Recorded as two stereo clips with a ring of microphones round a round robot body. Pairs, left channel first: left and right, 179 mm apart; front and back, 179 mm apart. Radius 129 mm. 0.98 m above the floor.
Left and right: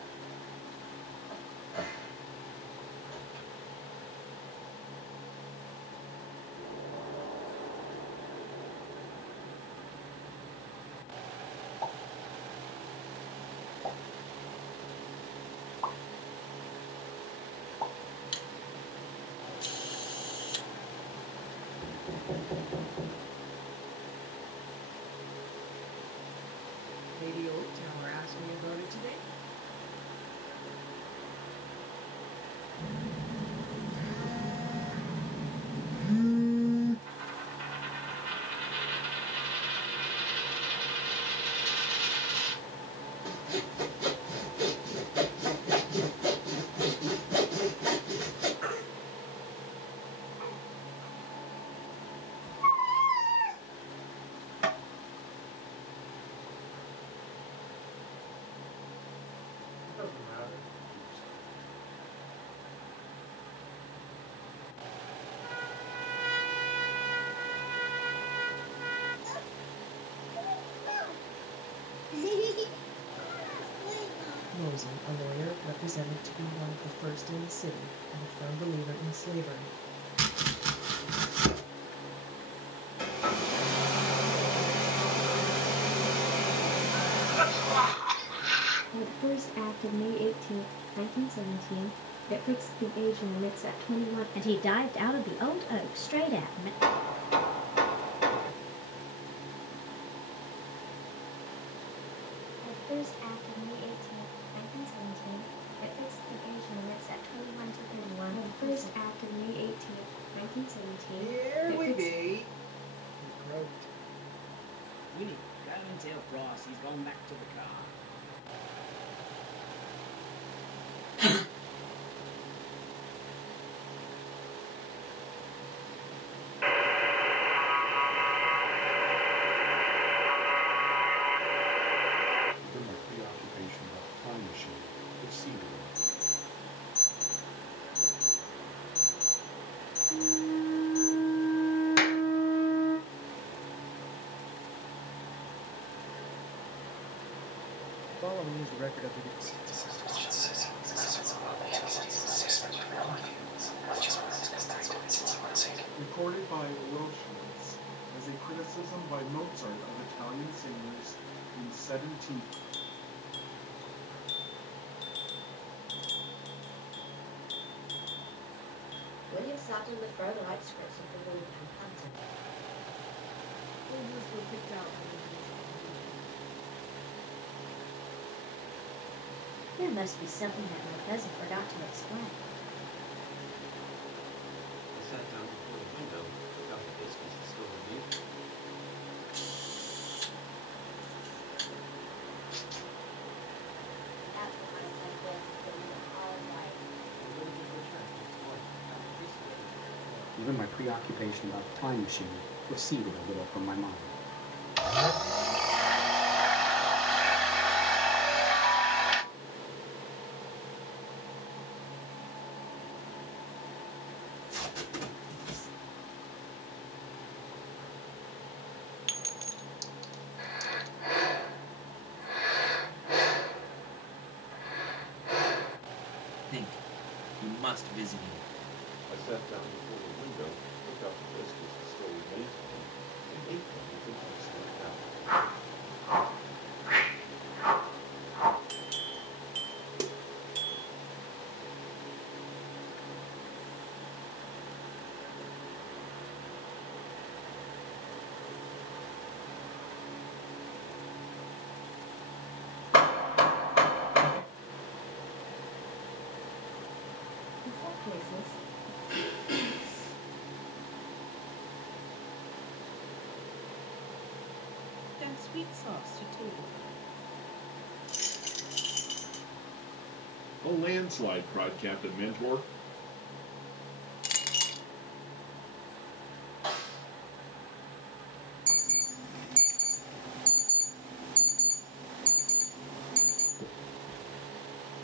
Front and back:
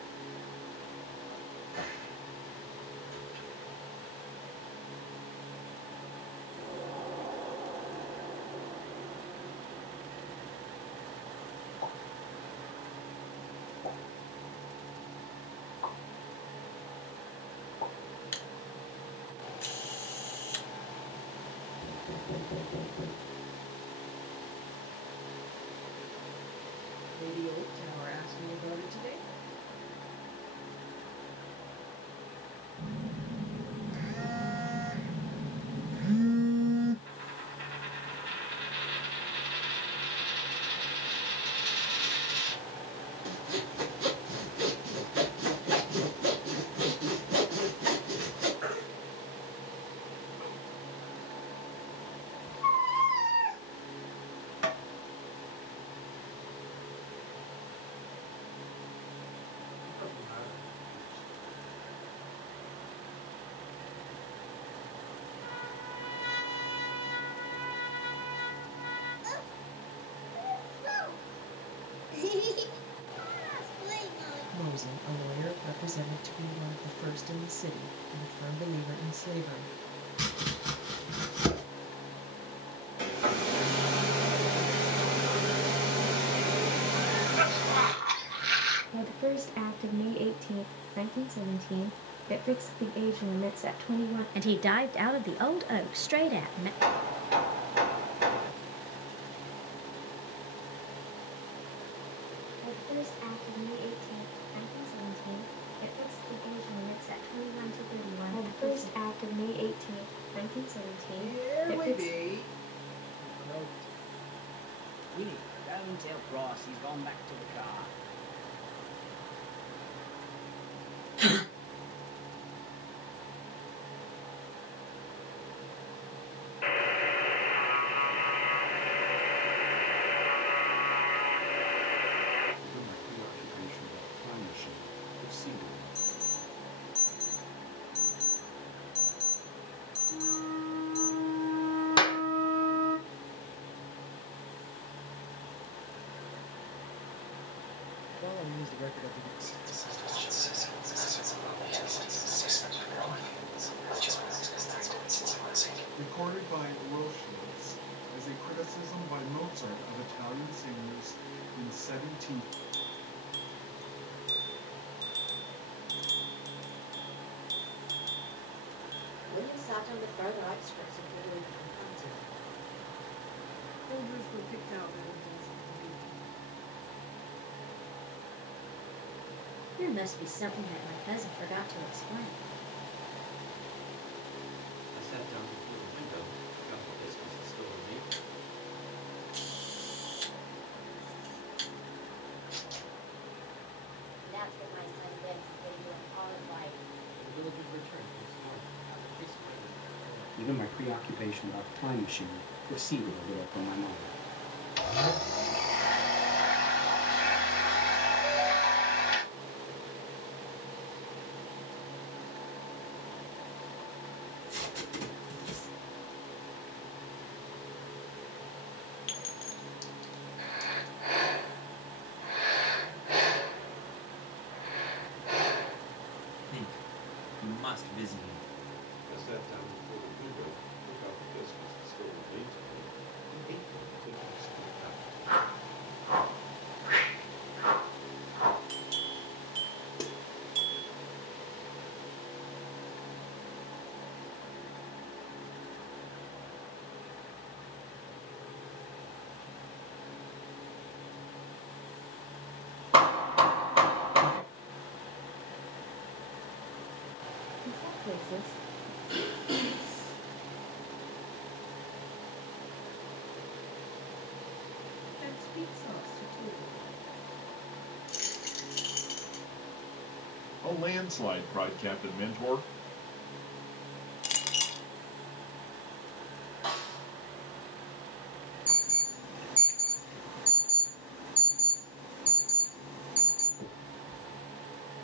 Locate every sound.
1.3 s a cupboard door: straight behind, 3 m
6.6 s an explosion: 115° left, 1.9 m
11.8 s a pop: 20° left, 1.1 m
18.3 s a camera shutter: 65° left, 0.8 m
21.8 s knocking: 5° right, 0.9 m
27.2 s a woman speaking: 125° right, 0.7 m
32.8 s a phone buzzing: 170° right, 0.9 m
37.0 s a dropped coin: 150° right, 1.3 m
43.2 s sawing: 165° right, 1.3 m
48.6 s a baby crying: 135° right, 1.5 m
54.6 s tapping: 150° right, 1.5 m
59.9 s a man speaking: 170° right, 2.5 m
65.4 s a trumpet: 175° left, 3.5 m
69.2 s a child speaking: 150° left, 1.1 m
74.5 s a woman speaking: 160° right, 0.7 m
80.2 s chopping: 105° right, 0.6 m
83.0 s a hair dryer: straight behind, 1.7 m
86.9 s a cough: straight behind, 1.0 m
88.9 s a woman speaking: 135° left, 0.8 m
94.3 s a woman speaking: 150° left, 0.6 m
96.8 s hammering: 155° left, 3 m
102.6 s a woman speaking: 165° right, 3.5 m
108.3 s a woman speaking: 90° left, 1.5 m
111.2 s a woman speaking: 95° right, 0.7 m
115.1 s a man speaking: 120° left, 1.0 m
121.2 s a gasp: 175° right, 1.0 m
126.6 s a buzzer: straight ahead, 1.0 m
132.6 s a man speaking: 145° right, 2 m
135.9 s an alarm: 130° left, 2.5 m
140.1 s a flute: 145° left, 1.9 m
142.0 s a clap: 65° left, 0.6 m
148.1 s a man speaking: 15° left, 0.5 m
149.4 s whispering: 175° right, 4 m
156.0 s a man speaking: 170° left, 1.5 m
162.5 s a bell: 110° left, 0.6 m
169.3 s a woman speaking: 145° left, 2.5 m
173.9 s a woman speaking: 175° left, 4 m
179.8 s a woman speaking: 160° right, 1.1 m
184.9 s a man speaking: 175° right, 4.5 m
188.1 s a camera shutter: 165° right, 2.5 m
192.5 s tearing paper: 145° left, 2.5 m
194.2 s a woman speaking: 150° left, 2.5 m
197.2 s a man speaking: 165° left, 2.5 m
200.4 s a man speaking: 25° left, 1.1 m
204.8 s a blender: straight ahead, 1.0 m
208.2 s a ringtone: 175° right, 4.5 m
214.2 s tape being pulled: 165° left, 4 m
219.1 s a clink: 15° right, 0.8 m
220.4 s breathing: 135° left, 2.0 m
226.5 s a man speaking: 50° right, 0.9 m
229.1 s a man speaking: 165° left, 3 m
235.3 s a whoosh: 170° right, 3.5 m
238.7 s a bell: 135° right, 1.0 m
240.0 s a snare drum: 45° right, 0.6 m
252.9 s hammering: 125° left, 2 m
257.6 s a woman speaking: 150° left, 1.4 m
259.1 s throat clearing: 120° left, 2.5 m
265.2 s a woman speaking: 35° right, 1.0 m
268.1 s keys jangling: 40° left, 0.9 m
270.6 s a man speaking: 70° left, 1.4 m
274.2 s a clink: 50° left, 0.5 m
276.6 s a snare drum: 170° right, 2.5 m
278.7 s an alarm: 115° right, 1.3 m
283.6 s a finger snap: 165° right, 3.5 m